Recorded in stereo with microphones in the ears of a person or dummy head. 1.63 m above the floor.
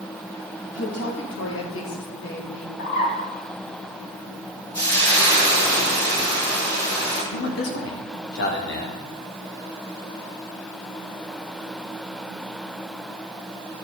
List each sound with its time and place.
0.7 s a woman speaking: 60° left (ahead or behind), 2 m; by 2.7 s 35° left (ahead or behind), 1.4 m
2.8 s a bird: 70° left (ahead or behind), 2.5 m
4.7 s frying: 25° left (ahead or behind), 3 m
7.3 s a man speaking: 70° left (ahead or behind), 1.5 m